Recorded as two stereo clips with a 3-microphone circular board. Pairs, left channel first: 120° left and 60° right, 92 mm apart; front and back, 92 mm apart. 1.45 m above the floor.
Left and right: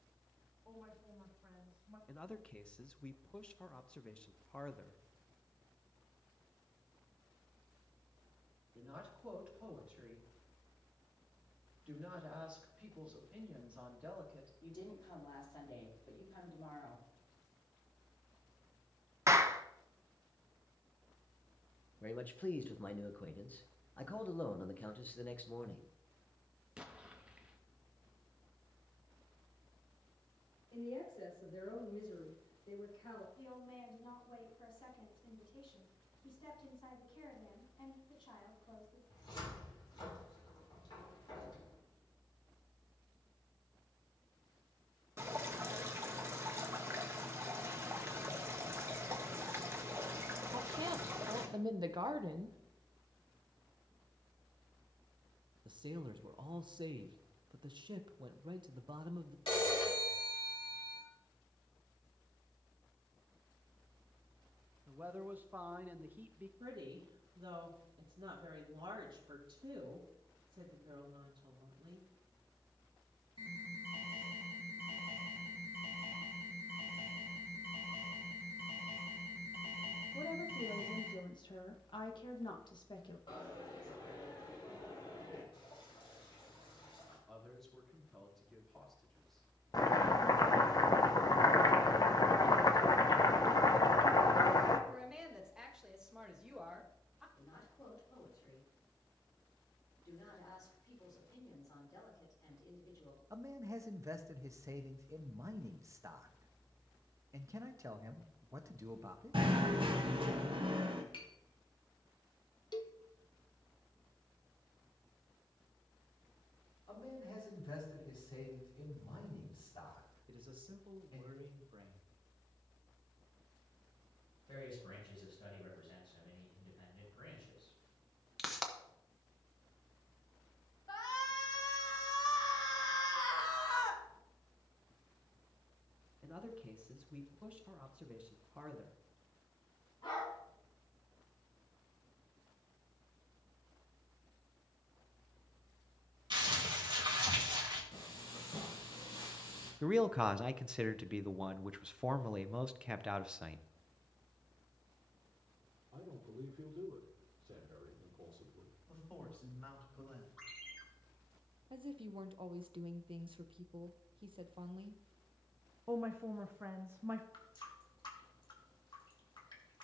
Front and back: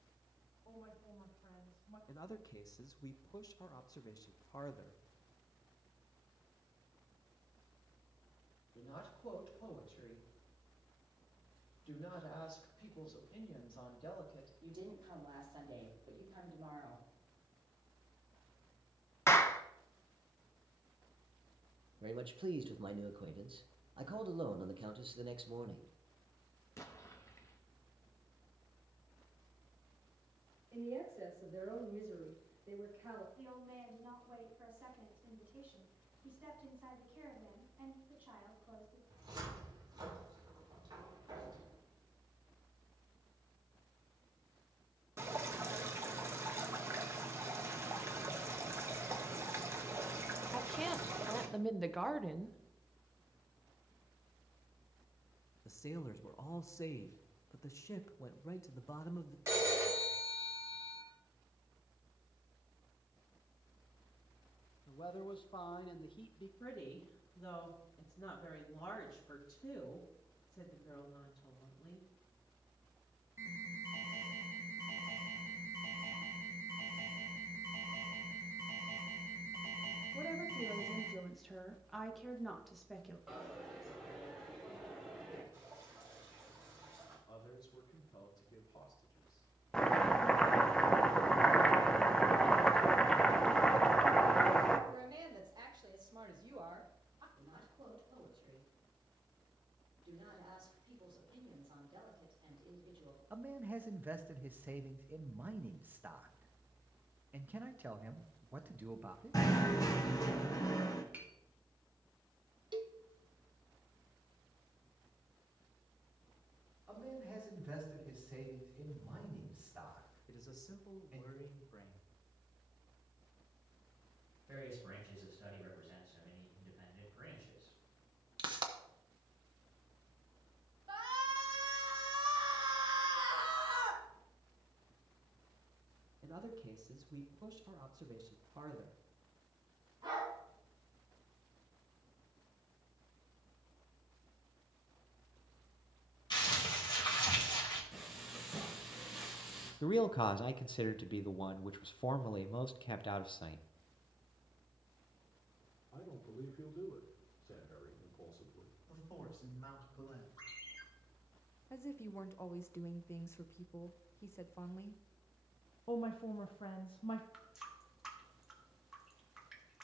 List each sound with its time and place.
0.7 s a woman speaking: 30° left, 3.5 m; by 2.0 s 10° left, 3.5 m
2.1 s a man speaking: 40° left, 0.6 m
8.8 s a woman speaking: 15° left, 3 m
14.6 s a woman speaking: 150° left, 3 m
19.3 s a clap: 35° right, 0.6 m
22.0 s a man speaking: 170° right, 0.7 m
26.8 s an explosion: 5° left, 0.9 m
30.7 s a woman speaking: 120° left, 4.5 m
33.4 s a woman speaking: 110° left, 5.5 m
39.1 s a cupboard door: 145° left, 2.5 m
45.2 s dripping: 120° right, 1.0 m
50.5 s a woman speaking: 90° right, 0.7 m
55.6 s a man speaking: 50° right, 0.7 m
59.5 s a phone ringing: 125° left, 2.5 m
64.9 s a man speaking: 10° left, 0.8 m
66.6 s a woman speaking: 45° right, 1.9 m
73.4 s an alarm: 125° left, 1.8 m
80.1 s a woman speaking: 90° left, 1.1 m
83.3 s a dropped coin: 95° left, 3.5 m
85.5 s dripping: 120° left, 4 m
87.3 s a man speaking: 35° left, 3 m
89.7 s chopping: 80° left, 0.8 m
94.9 s a woman speaking: 140° right, 1.6 m
97.4 s a woman speaking: 165° left, 3.5 m
103.3 s a man speaking: 110° right, 0.9 m
109.3 s knocking: 50° right, 1.0 m
111.1 s tapping: 110° left, 1.7 m
112.7 s a cowbell: 150° left, 0.7 m
116.9 s a man speaking: 105° left, 4.5 m
120.3 s a man speaking: 45° right, 1.3 m
124.5 s a man speaking: 125° left, 5.5 m
128.4 s a pop: 150° right, 0.9 m
130.9 s a shout: 155° left, 1.8 m
136.2 s a man speaking: 135° right, 0.9 m
140.0 s a dog barking: 145° left, 5 m
146.3 s crumpling: 30° right, 1.7 m
147.9 s frying: 95° left, 2.5 m
149.8 s a man speaking: 20° left, 0.5 m
155.9 s a man speaking: 45° right, 3 m
158.9 s a man speaking: 45° left, 3.5 m
160.4 s a ringtone: 35° left, 3 m
161.7 s a woman speaking: 60° right, 0.7 m
165.9 s a woman speaking: 5° left, 0.6 m
167.3 s a running tap: 95° left, 1.5 m